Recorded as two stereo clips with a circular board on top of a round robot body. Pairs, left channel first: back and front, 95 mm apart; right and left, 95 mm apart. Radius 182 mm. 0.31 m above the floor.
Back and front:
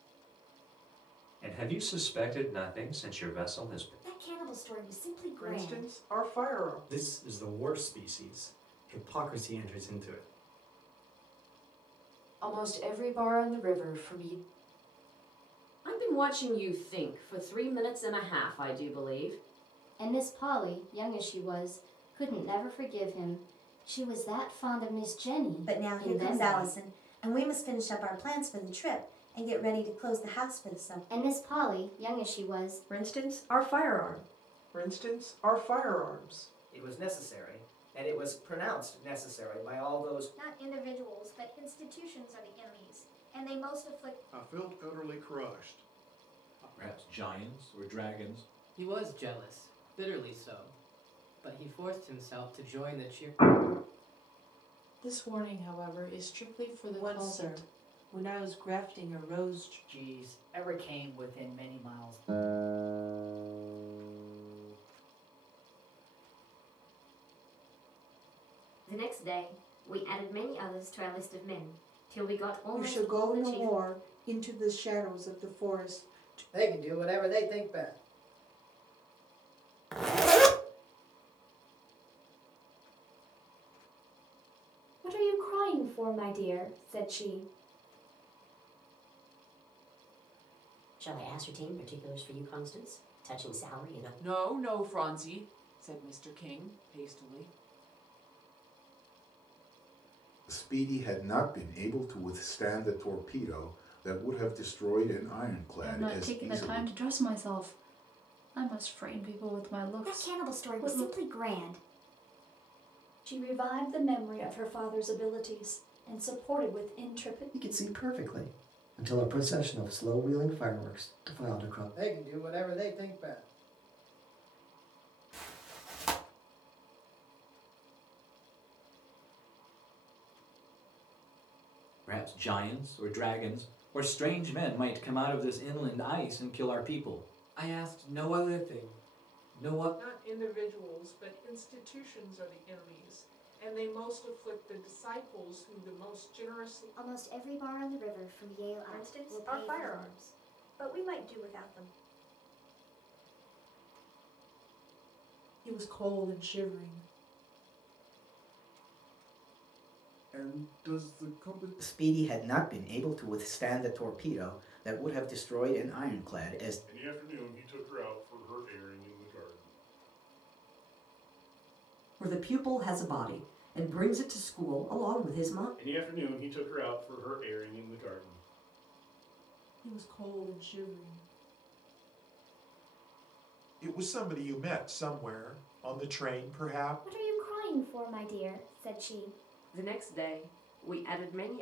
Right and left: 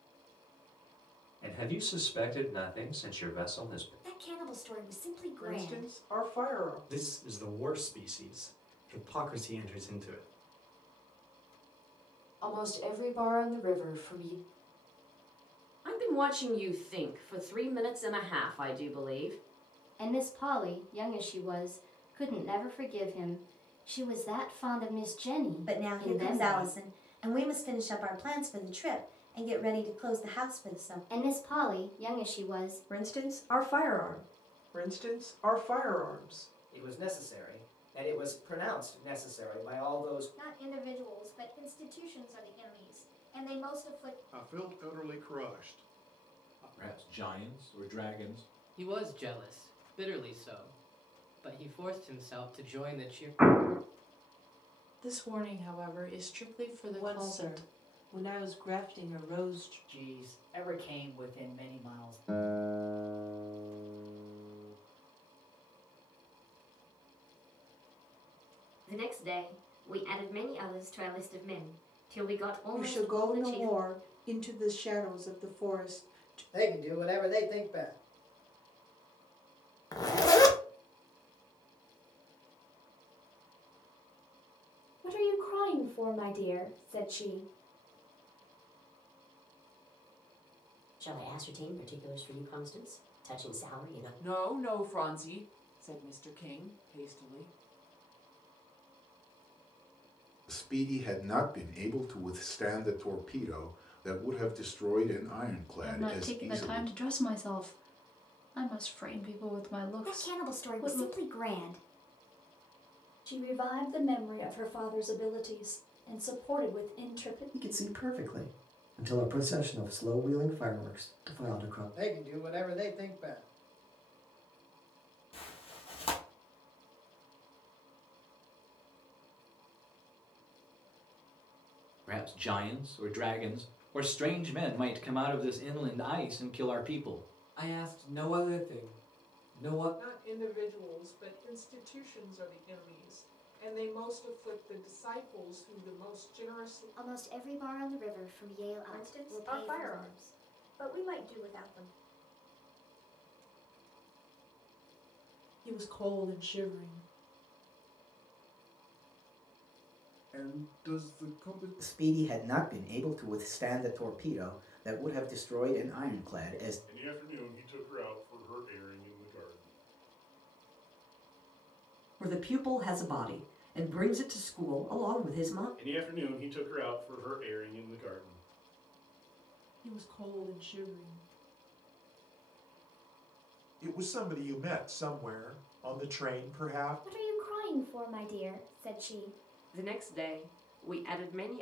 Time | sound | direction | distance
1.4 | a man speaking | 85° right | 1.7 m
4.0 | a woman speaking | straight behind | 1.4 m
5.4 | a woman speaking | 110° right | 1.8 m
6.9 | a man speaking | 20° left | 1.4 m
12.4 | a woman speaking | 75° right | 1.9 m
15.8 | a woman speaking | 175° left | 1.2 m
20.0 | a woman speaking | 160° right | 1.2 m
25.7 | a woman speaking | 160° left | 1.5 m
31.1 | a woman speaking | 35° right | 1.4 m
32.9 | a woman speaking | 110° right | 1.0 m
34.7 | a woman speaking | 145° right | 1.6 m
36.7 | a man speaking | 115° right | 1.6 m
40.4 | a woman speaking | 75° right | 1.7 m
44.3 | a man speaking | 40° left | 0.9 m
46.8 | a man speaking | 100° right | 1.1 m
48.8 | a man speaking | 20° left | 1.0 m
53.4 | an explosion | 165° left | 0.5 m
55.0 | a woman speaking | 175° left | 1.1 m
57.0 | a woman speaking | 55° right | 2.0 m
59.9 | a man speaking | 65° right | 1.9 m
62.3 | a guitar | 5° right | 0.7 m
68.9 | a woman speaking | 170° left | 1.6 m
72.7 | a woman speaking | 10° right | 1.1 m
76.5 | a man speaking | 65° right | 1.8 m
79.9 | a zipper | 95° right | 0.7 m
85.0 | a woman speaking | 85° right | 1.9 m
91.0 | a woman speaking | 105° right | 1.9 m
94.2 | a woman speaking | 75° right | 1.0 m
100.5 | a man speaking | 170° right | 1.1 m
105.8 | a woman speaking | 30° right | 1.1 m
110.0 | a woman speaking | 45° right | 1.0 m
113.3 | a woman speaking | 105° right | 1.8 m
117.5 | a man speaking | 65° left | 1.2 m
122.0 | a man speaking | 10° right | 1.7 m
125.3 | tearing paper | 85° right | 0.7 m
132.1 | a man speaking | 155° left | 0.9 m
137.6 | a man speaking | 100° right | 1.8 m
140.0 | a woman speaking | 110° right | 1.8 m
147.0 | a woman speaking | 175° right | 1.1 m
148.9 | a woman speaking | 105° right | 1.8 m
155.7 | a woman speaking | 55° right | 1.5 m
160.3 | a man speaking | 45° right | 1.0 m
161.8 | a man speaking | 100° left | 0.9 m
166.9 | a man speaking | 70° right | 1.8 m
172.2 | a man speaking | 25° left | 1.7 m
175.8 | a man speaking | 175° right | 1.2 m
179.8 | a woman speaking | 160° left | 1.6 m
183.8 | a man speaking | 85° left | 1.0 m
187.1 | a woman speaking | 45° left | 1.0 m
189.7 | a woman speaking | 170° right | 0.9 m